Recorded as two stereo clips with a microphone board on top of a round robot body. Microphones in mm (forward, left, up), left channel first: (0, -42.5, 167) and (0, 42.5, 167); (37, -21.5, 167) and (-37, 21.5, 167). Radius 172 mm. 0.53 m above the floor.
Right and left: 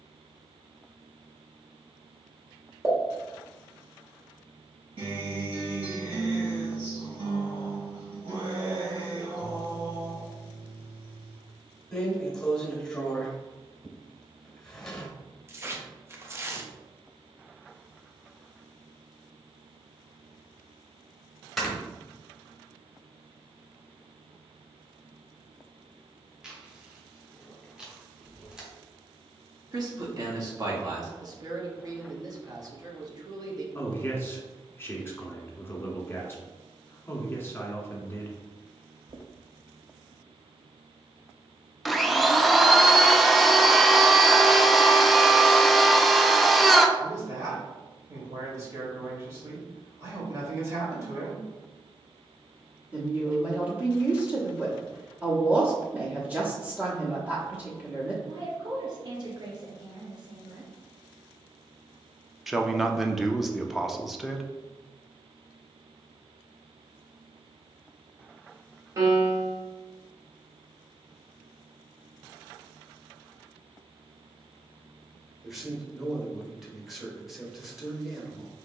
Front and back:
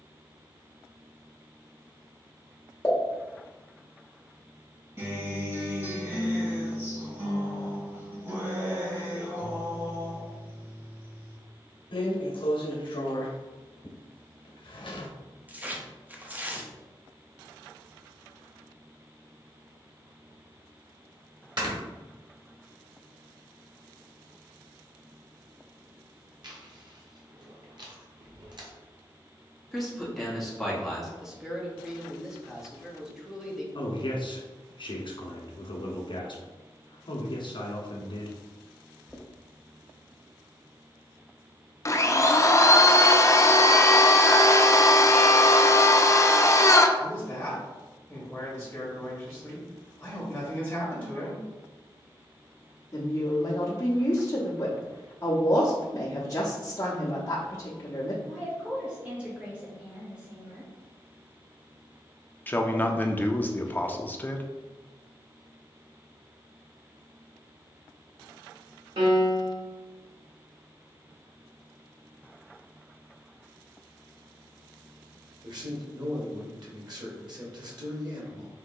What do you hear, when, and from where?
2.8 s a pop: 40° left, 1.6 m
5.0 s a guitar: 85° left, 1.9 m
11.9 s a drawer: 10° right, 1.2 m
15.5 s tearing paper: 100° left, 0.8 m
21.6 s snoring: straight behind, 1.7 m
26.4 s chewing: 170° left, 1.3 m
29.7 s a man speaking: 60° left, 1.3 m
31.2 s a man speaking: 70° left, 1.1 m
33.8 s a man speaking: 30° right, 1.2 m
39.1 s knocking: 60° left, 0.6 m
41.9 s a blender: straight ahead, 0.6 m
47.0 s a man speaking: 45° left, 1.7 m
52.9 s a woman speaking: 25° left, 1.2 m
58.2 s a woman speaking: 75° left, 1.1 m
62.5 s a man speaking: 5° left, 0.6 m
69.0 s a piano: 140° left, 1.2 m
75.4 s a man speaking: 175° left, 1.6 m